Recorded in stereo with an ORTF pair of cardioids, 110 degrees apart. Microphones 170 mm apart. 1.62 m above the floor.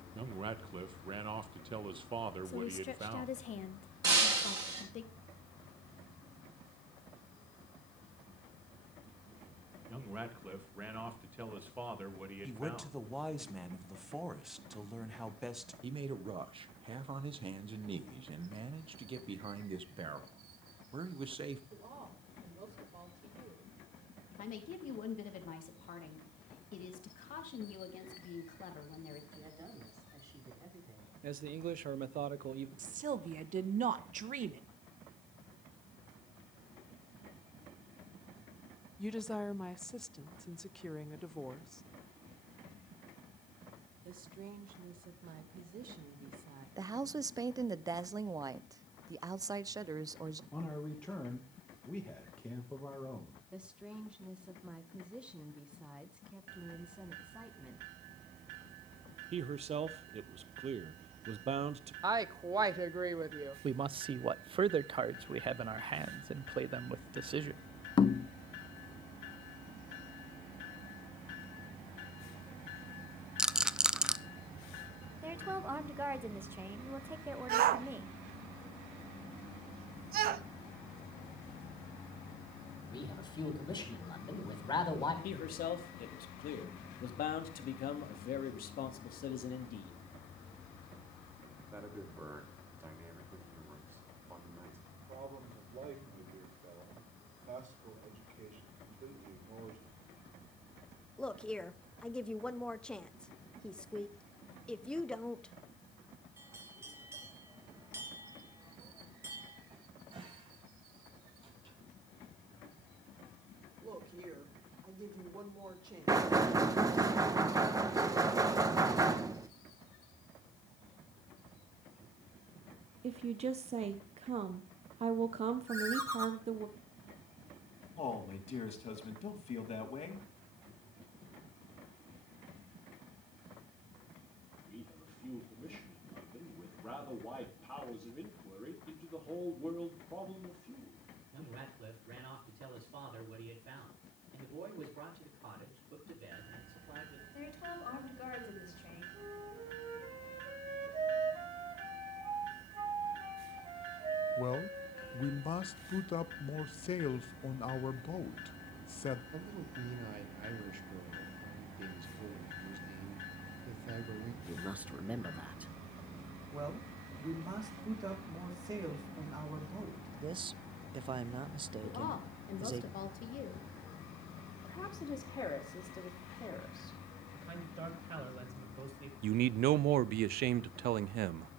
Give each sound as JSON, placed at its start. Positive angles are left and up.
{"t": 0.1, "sound": "a man speaking", "azimuth_deg": -30, "distance_m": 1.6}
{"t": 2.5, "sound": "a woman speaking", "azimuth_deg": 45, "distance_m": 1.7}
{"t": 4.0, "sound": "breaking glass", "azimuth_deg": -25, "distance_m": 6.5}
{"t": 9.9, "sound": "a man speaking", "azimuth_deg": -10, "distance_m": 3.0}
{"t": 12.4, "sound": "a man speaking", "azimuth_deg": -5, "distance_m": 1.7}
{"t": 15.8, "sound": "a man speaking", "azimuth_deg": -35, "distance_m": 1.6}
{"t": 21.7, "sound": "a woman speaking", "azimuth_deg": -45, "distance_m": 6.0}
{"t": 24.3, "sound": "a woman speaking", "azimuth_deg": 55, "distance_m": 3.5}
{"t": 29.3, "sound": "a woman speaking", "azimuth_deg": -20, "distance_m": 7.0}
{"t": 31.2, "sound": "a man speaking", "azimuth_deg": -60, "distance_m": 0.9}
{"t": 32.8, "sound": "a woman speaking", "azimuth_deg": -55, "distance_m": 1.4}
{"t": 39.0, "sound": "a woman speaking", "azimuth_deg": 0, "distance_m": 0.7}
{"t": 44.0, "sound": "a woman speaking", "azimuth_deg": -60, "distance_m": 1.9}
{"t": 46.8, "sound": "a woman speaking", "azimuth_deg": -20, "distance_m": 0.7}
{"t": 50.5, "sound": "a man speaking", "azimuth_deg": 5, "distance_m": 2.0}
{"t": 53.5, "sound": "a woman speaking", "azimuth_deg": -5, "distance_m": 1.6}
{"t": 59.3, "sound": "a man speaking", "azimuth_deg": -40, "distance_m": 0.8}
{"t": 62.0, "sound": "a woman speaking", "azimuth_deg": -25, "distance_m": 1.0}
{"t": 63.6, "sound": "a man speaking", "azimuth_deg": -35, "distance_m": 0.5}
{"t": 68.0, "sound": "knocking", "azimuth_deg": 30, "distance_m": 0.6}
{"t": 73.4, "sound": "a rattle", "azimuth_deg": -5, "distance_m": 0.6}
{"t": 75.2, "sound": "a woman speaking", "azimuth_deg": -15, "distance_m": 1.8}
{"t": 77.5, "sound": "a shout", "azimuth_deg": -65, "distance_m": 1.0}
{"t": 82.9, "sound": "a man speaking", "azimuth_deg": 25, "distance_m": 4.5}
{"t": 85.2, "sound": "a man speaking", "azimuth_deg": 65, "distance_m": 2.5}
{"t": 91.7, "sound": "a man speaking", "azimuth_deg": -15, "distance_m": 3.5}
{"t": 94.9, "sound": "a man speaking", "azimuth_deg": -50, "distance_m": 6.5}
{"t": 101.2, "sound": "a woman speaking", "azimuth_deg": 5, "distance_m": 1.2}
{"t": 106.4, "sound": "a bell", "azimuth_deg": -15, "distance_m": 2.5}
{"t": 109.7, "sound": "a cupboard door", "azimuth_deg": -30, "distance_m": 4.5}
{"t": 113.8, "sound": "a woman speaking", "azimuth_deg": -25, "distance_m": 5.5}
{"t": 116.1, "sound": "knocking", "azimuth_deg": -20, "distance_m": 1.3}
{"t": 123.0, "sound": "a woman speaking", "azimuth_deg": -40, "distance_m": 1.3}
{"t": 125.7, "sound": "a ringtone", "azimuth_deg": -20, "distance_m": 3.5}
{"t": 128.0, "sound": "a man speaking", "azimuth_deg": 40, "distance_m": 4.0}
{"t": 134.7, "sound": "a man speaking", "azimuth_deg": -5, "distance_m": 4.5}
{"t": 141.3, "sound": "a man speaking", "azimuth_deg": -70, "distance_m": 6.5}
{"t": 147.3, "sound": "a woman speaking", "azimuth_deg": 70, "distance_m": 6.0}
{"t": 149.1, "sound": "a flute", "azimuth_deg": -40, "distance_m": 6.0}
{"t": 154.4, "sound": "a man speaking", "azimuth_deg": 35, "distance_m": 0.9}
{"t": 159.3, "sound": "a man speaking", "azimuth_deg": -65, "distance_m": 1.8}
{"t": 164.4, "sound": "a man speaking", "azimuth_deg": -10, "distance_m": 0.9}
{"t": 166.5, "sound": "a man speaking", "azimuth_deg": -25, "distance_m": 4.5}
{"t": 170.2, "sound": "a man speaking", "azimuth_deg": -30, "distance_m": 0.5}
{"t": 171.8, "sound": "a woman speaking", "azimuth_deg": 55, "distance_m": 2.0}
{"t": 174.7, "sound": "a woman speaking", "azimuth_deg": 25, "distance_m": 3.5}
{"t": 177.3, "sound": "a man speaking", "azimuth_deg": -45, "distance_m": 7.5}
{"t": 179.2, "sound": "a man speaking", "azimuth_deg": -70, "distance_m": 0.5}